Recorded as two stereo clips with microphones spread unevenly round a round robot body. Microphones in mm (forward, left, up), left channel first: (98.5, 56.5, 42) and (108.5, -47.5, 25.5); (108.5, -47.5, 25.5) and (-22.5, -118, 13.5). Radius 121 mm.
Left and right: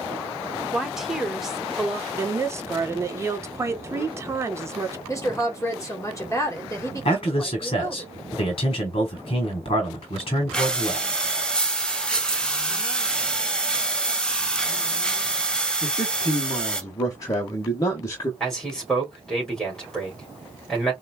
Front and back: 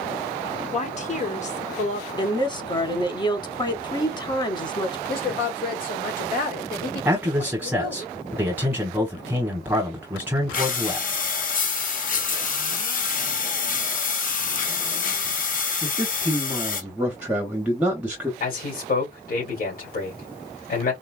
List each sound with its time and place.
0.7 s a woman speaking: 5° right, 1.6 m
2.2 s a woman speaking: 30° right, 1.5 m
5.1 s a woman speaking: 35° left, 1.7 m
7.0 s a man speaking: 135° left, 1.2 m
10.5 s breathing: 10° left, 1.2 m
15.8 s a man speaking: 140° left, 0.9 m
18.4 s a man speaking: 10° left, 2.5 m